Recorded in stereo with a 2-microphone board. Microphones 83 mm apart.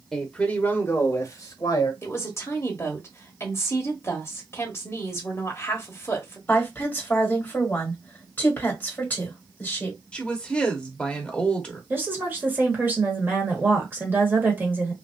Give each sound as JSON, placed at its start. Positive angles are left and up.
{"t": 0.1, "sound": "a man speaking", "side_deg": 5, "distance_m": 0.9}
{"t": 2.0, "sound": "a woman speaking", "side_deg": 30, "distance_m": 1.2}
{"t": 6.5, "sound": "a woman speaking", "side_deg": 20, "distance_m": 1.9}
{"t": 10.1, "sound": "a woman speaking", "side_deg": 10, "distance_m": 0.9}
{"t": 11.9, "sound": "a woman speaking", "side_deg": -25, "distance_m": 1.1}